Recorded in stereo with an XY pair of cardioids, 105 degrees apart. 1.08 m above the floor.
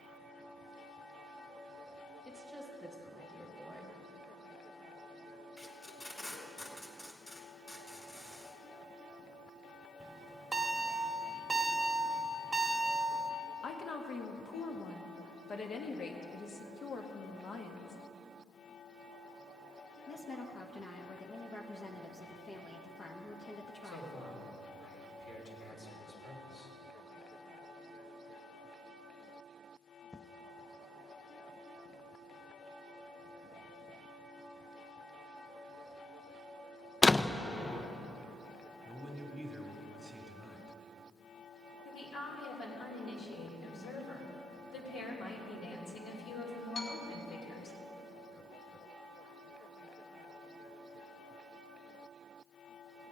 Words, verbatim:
It's just this, my dear boy. I can offer you a poor one, but at any rate, it is secure from the lions. Miss Meadowcroft and I were the only representatives of the family at the farm who attended the trial. So far, I appear to answer this purpose. And when you either will be with you tonight? In the eye of an uninitiated observer, the pair might be dancing a few of the more open figures.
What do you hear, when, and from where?
2.2 s a woman speaking: 5° left, 2 m
5.6 s tape being pulled: 30° left, 2.5 m
10.0 s a bell: 5° right, 1.6 m
13.6 s a woman speaking: 50° left, 1.4 m
20.1 s a woman speaking: 45° left, 1.2 m
23.8 s a man speaking: 65° left, 3 m
30.1 s an explosion: straight ahead, 0.5 m
37.0 s a door slam: 15° left, 0.5 m
38.9 s a man speaking: straight ahead, 2.5 m
41.9 s a woman speaking: 65° left, 3 m
46.8 s a bell: 60° left, 3.5 m